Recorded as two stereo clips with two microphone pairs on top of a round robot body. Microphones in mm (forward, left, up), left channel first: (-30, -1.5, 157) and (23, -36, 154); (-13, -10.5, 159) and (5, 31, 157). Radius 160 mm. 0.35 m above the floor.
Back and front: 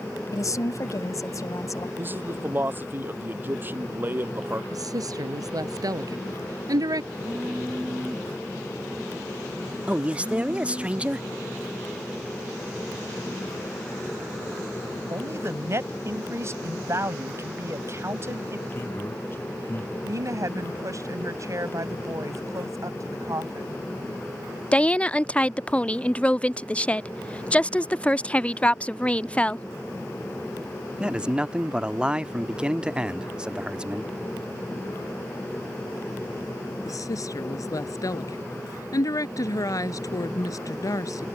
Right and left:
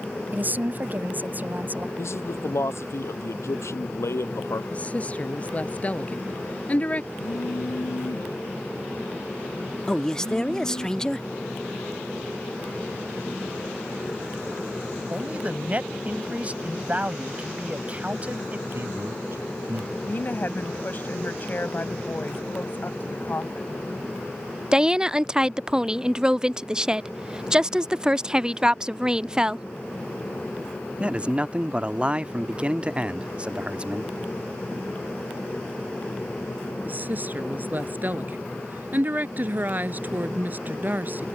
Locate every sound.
0.3 s a woman speaking: 115° left
2.0 s a man speaking: 90° right
4.7 s a woman speaking: 55° right
7.2 s a phone buzzing: 115° right
9.9 s a man speaking: 50° right
15.1 s a man speaking: 10° left
18.7 s a man speaking: 90° left
20.1 s a woman speaking: 65° right
24.7 s a woman speaking: 100° left
31.0 s a man speaking: 25° left
36.9 s a woman speaking: 115° left